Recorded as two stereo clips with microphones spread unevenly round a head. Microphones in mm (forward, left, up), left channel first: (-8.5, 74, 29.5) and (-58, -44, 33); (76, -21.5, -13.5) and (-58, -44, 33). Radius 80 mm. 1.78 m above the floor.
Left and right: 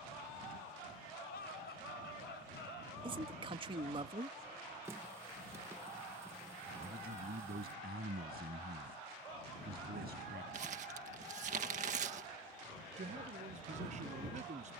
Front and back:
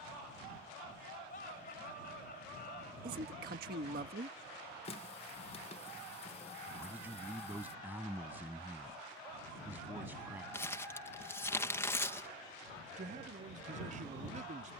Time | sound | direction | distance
1.3 | laughter | 55° left | ?
3.0 | a man speaking | 160° right | ?
4.8 | a running tap | 40° right | ?
6.8 | a man speaking | 95° right | ?
10.5 | crumpling | 70° right | ?
13.0 | a man speaking | 145° right | ?